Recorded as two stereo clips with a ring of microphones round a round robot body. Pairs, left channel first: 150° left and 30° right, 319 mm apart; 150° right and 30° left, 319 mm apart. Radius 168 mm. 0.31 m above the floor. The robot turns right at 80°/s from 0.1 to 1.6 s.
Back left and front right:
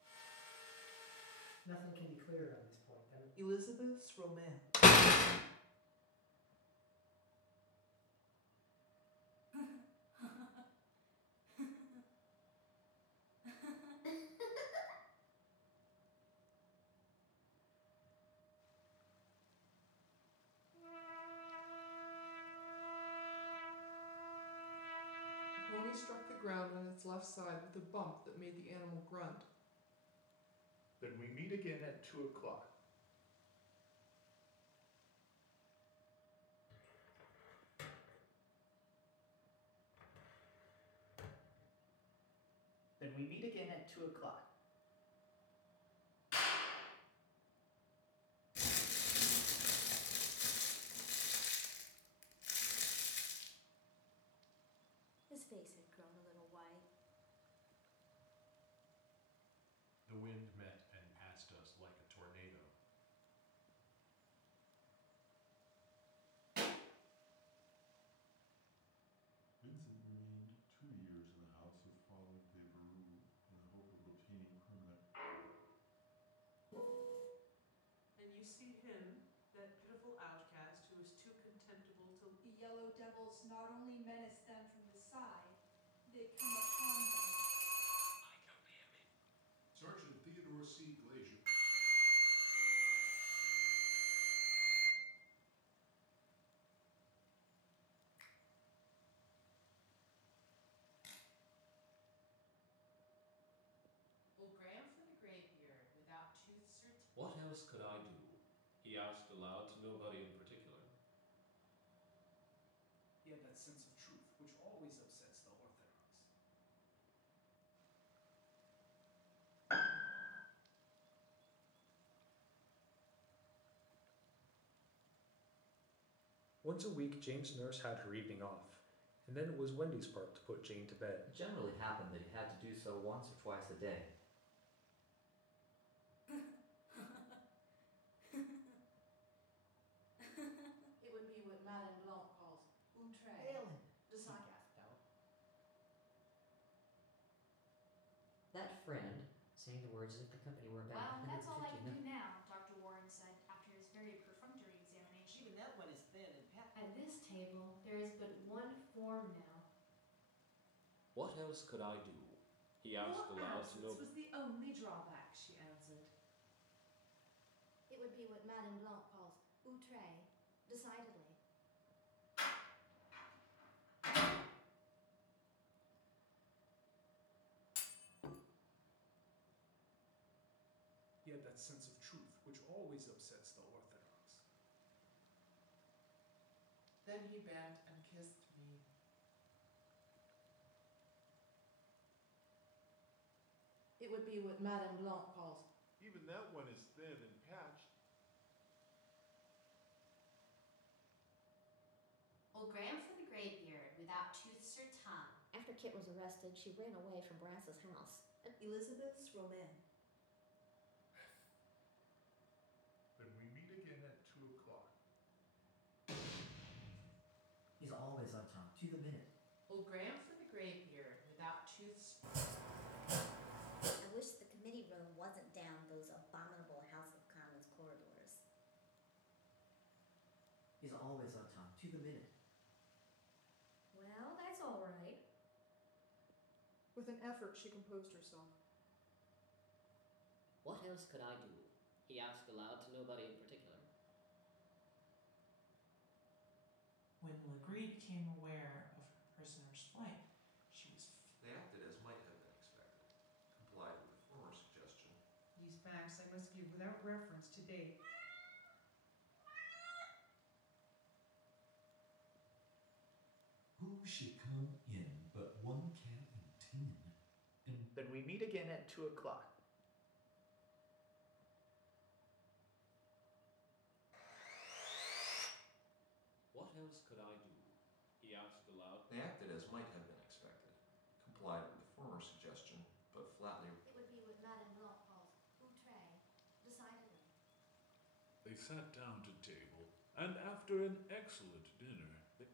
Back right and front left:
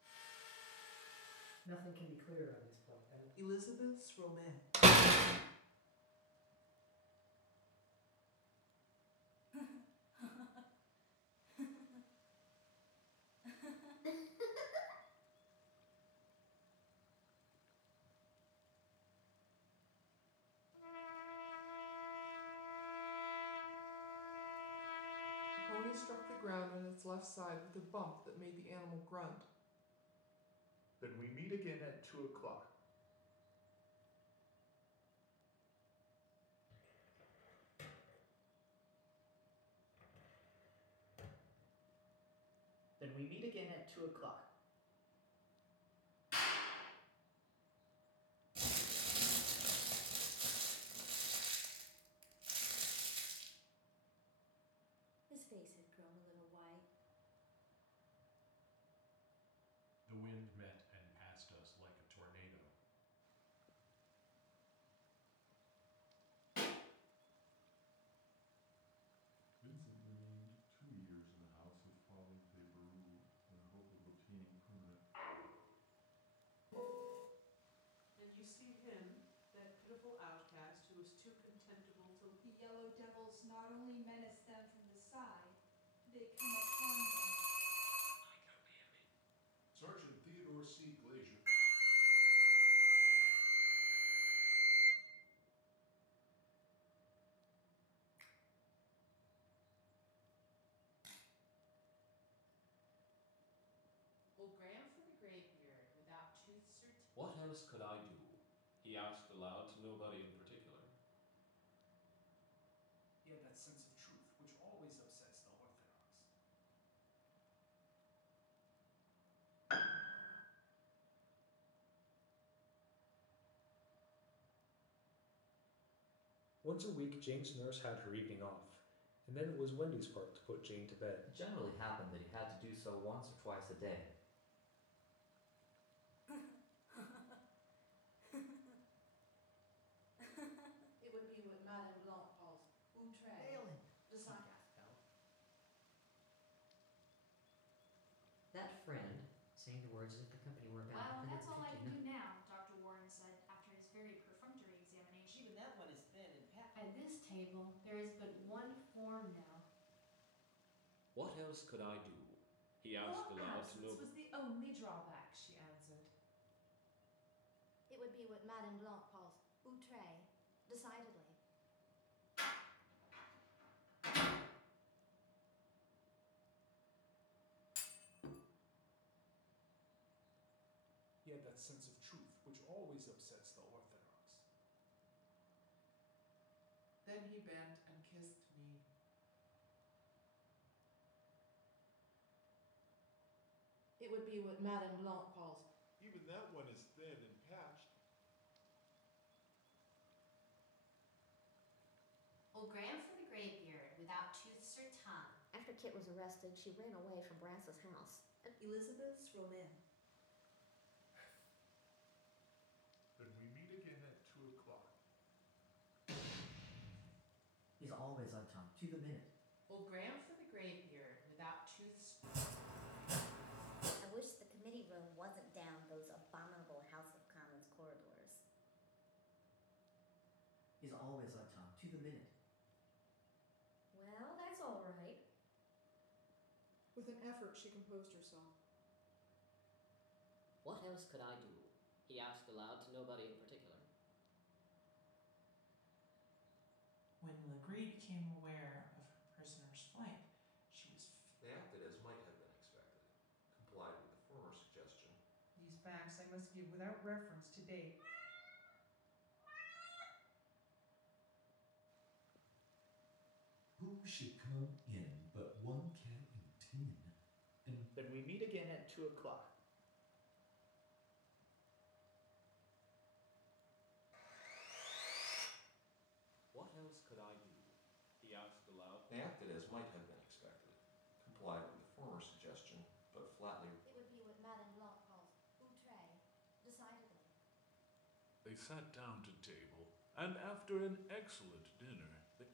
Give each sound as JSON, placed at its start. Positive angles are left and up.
{"t": 1.6, "sound": "a man speaking", "azimuth_deg": 135, "distance_m": 4.5}
{"t": 3.4, "sound": "a woman speaking", "azimuth_deg": -115, "distance_m": 1.5}
{"t": 4.7, "sound": "a door slam", "azimuth_deg": 90, "distance_m": 0.8}
{"t": 9.5, "sound": "laughter", "azimuth_deg": -60, "distance_m": 2.5}
{"t": 14.0, "sound": "a giggle", "azimuth_deg": 170, "distance_m": 3.0}
{"t": 20.7, "sound": "a trumpet", "azimuth_deg": -140, "distance_m": 0.8}
{"t": 25.6, "sound": "a woman speaking", "azimuth_deg": 135, "distance_m": 1.0}
{"t": 31.0, "sound": "a man speaking", "azimuth_deg": 140, "distance_m": 1.3}
{"t": 36.7, "sound": "a cupboard door", "azimuth_deg": 145, "distance_m": 0.5}
{"t": 43.0, "sound": "a man speaking", "azimuth_deg": 100, "distance_m": 1.3}
{"t": 46.3, "sound": "a clap", "azimuth_deg": 150, "distance_m": 3.0}
{"t": 48.5, "sound": "crumpling", "azimuth_deg": 100, "distance_m": 0.9}
{"t": 55.3, "sound": "a woman speaking", "azimuth_deg": 60, "distance_m": 1.1}
{"t": 60.1, "sound": "a man speaking", "azimuth_deg": -5, "distance_m": 1.7}
{"t": 66.6, "sound": "a pop", "azimuth_deg": -90, "distance_m": 3.0}
{"t": 69.6, "sound": "a man speaking", "azimuth_deg": 130, "distance_m": 3.0}
{"t": 75.1, "sound": "a clunk", "azimuth_deg": -160, "distance_m": 1.8}
{"t": 76.7, "sound": "a piano", "azimuth_deg": -135, "distance_m": 0.9}
{"t": 78.2, "sound": "a woman speaking", "azimuth_deg": 130, "distance_m": 3.0}
{"t": 82.4, "sound": "a woman speaking", "azimuth_deg": 130, "distance_m": 2.5}
{"t": 86.4, "sound": "a phone ringing", "azimuth_deg": -95, "distance_m": 1.8}
{"t": 88.2, "sound": "whispering", "azimuth_deg": 60, "distance_m": 1.0}
{"t": 89.8, "sound": "a man speaking", "azimuth_deg": -75, "distance_m": 3.0}
{"t": 91.5, "sound": "a flute", "azimuth_deg": -50, "distance_m": 0.7}
{"t": 98.2, "sound": "a finger snap", "azimuth_deg": 115, "distance_m": 2.0}
{"t": 101.0, "sound": "a camera shutter", "azimuth_deg": 105, "distance_m": 2.0}
{"t": 104.4, "sound": "a woman speaking", "azimuth_deg": 145, "distance_m": 4.5}
{"t": 107.2, "sound": "a man speaking", "azimuth_deg": -75, "distance_m": 2.0}
{"t": 113.2, "sound": "a man speaking", "azimuth_deg": -155, "distance_m": 2.5}
{"t": 119.7, "sound": "a piano", "azimuth_deg": -130, "distance_m": 1.2}
{"t": 126.6, "sound": "a man speaking", "azimuth_deg": -115, "distance_m": 0.9}
{"t": 131.3, "sound": "a man speaking", "azimuth_deg": -85, "distance_m": 1.3}
{"t": 136.3, "sound": "laughter", "azimuth_deg": 135, "distance_m": 1.0}
{"t": 141.0, "sound": "a woman speaking", "azimuth_deg": -20, "distance_m": 2.0}
{"t": 143.4, "sound": "a man speaking", "azimuth_deg": -95, "distance_m": 1.6}
{"t": 148.5, "sound": "a man speaking", "azimuth_deg": -155, "distance_m": 1.6}
{"t": 150.9, "sound": "a woman speaking", "azimuth_deg": 170, "distance_m": 3.5}
{"t": 155.3, "sound": "a man speaking", "azimuth_deg": -40, "distance_m": 1.6}
{"t": 156.8, "sound": "a woman speaking", "azimuth_deg": 170, "distance_m": 4.0}
{"t": 161.2, "sound": "a man speaking", "azimuth_deg": 30, "distance_m": 0.9}
{"t": 163.0, "sound": "a woman speaking", "azimuth_deg": -60, "distance_m": 1.7}
{"t": 167.9, "sound": "a woman speaking", "azimuth_deg": -60, "distance_m": 0.9}
{"t": 172.4, "sound": "a door slam", "azimuth_deg": 145, "distance_m": 3.5}
{"t": 177.8, "sound": "a clunk", "azimuth_deg": 155, "distance_m": 0.7}
{"t": 181.2, "sound": "a man speaking", "azimuth_deg": -30, "distance_m": 1.0}
{"t": 187.1, "sound": "a woman speaking", "azimuth_deg": 5, "distance_m": 2.0}
{"t": 194.0, "sound": "a woman speaking", "azimuth_deg": -5, "distance_m": 1.0}
{"t": 196.0, "sound": "a man speaking", "azimuth_deg": -110, "distance_m": 1.1}
{"t": 202.5, "sound": "a woman speaking", "azimuth_deg": 180, "distance_m": 3.0}
{"t": 205.5, "sound": "a woman speaking", "azimuth_deg": -80, "distance_m": 0.9}
{"t": 208.6, "sound": "a woman speaking", "azimuth_deg": 10, "distance_m": 1.4}
{"t": 211.1, "sound": "whispering", "azimuth_deg": 180, "distance_m": 2.5}
{"t": 213.2, "sound": "a man speaking", "azimuth_deg": -170, "distance_m": 1.4}
{"t": 216.1, "sound": "an explosion", "azimuth_deg": 155, "distance_m": 2.5}
{"t": 217.8, "sound": "a man speaking", "azimuth_deg": 125, "distance_m": 3.0}
{"t": 219.7, "sound": "a woman speaking", "azimuth_deg": -15, "distance_m": 1.3}
{"t": 222.2, "sound": "chopping", "azimuth_deg": -10, "distance_m": 1.9}
{"t": 224.0, "sound": "a woman speaking", "azimuth_deg": 110, "distance_m": 1.1}
{"t": 230.8, "sound": "a man speaking", "azimuth_deg": 160, "distance_m": 4.0}
{"t": 233.9, "sound": "a woman speaking", "azimuth_deg": 140, "distance_m": 1.7}
{"t": 237.0, "sound": "a woman speaking", "azimuth_deg": 65, "distance_m": 0.9}
{"t": 240.7, "sound": "a man speaking", "azimuth_deg": -20, "distance_m": 1.0}
{"t": 247.2, "sound": "a woman speaking", "azimuth_deg": 170, "distance_m": 3.0}
{"t": 251.4, "sound": "a man speaking", "azimuth_deg": -75, "distance_m": 3.0}
{"t": 255.6, "sound": "a woman speaking", "azimuth_deg": 110, "distance_m": 1.9}
{"t": 258.0, "sound": "a cat meowing", "azimuth_deg": -55, "distance_m": 1.9}
{"t": 263.8, "sound": "a man speaking", "azimuth_deg": -15, "distance_m": 3.0}
{"t": 268.0, "sound": "a man speaking", "azimuth_deg": 55, "distance_m": 0.9}
{"t": 274.1, "sound": "sawing", "azimuth_deg": 175, "distance_m": 1.4}
{"t": 276.5, "sound": "a man speaking", "azimuth_deg": 140, "distance_m": 1.1}
{"t": 279.1, "sound": "a man speaking", "azimuth_deg": 150, "distance_m": 1.8}
{"t": 283.9, "sound": "a woman speaking", "azimuth_deg": -40, "distance_m": 1.8}
{"t": 288.4, "sound": "a man speaking", "azimuth_deg": 120, "distance_m": 0.9}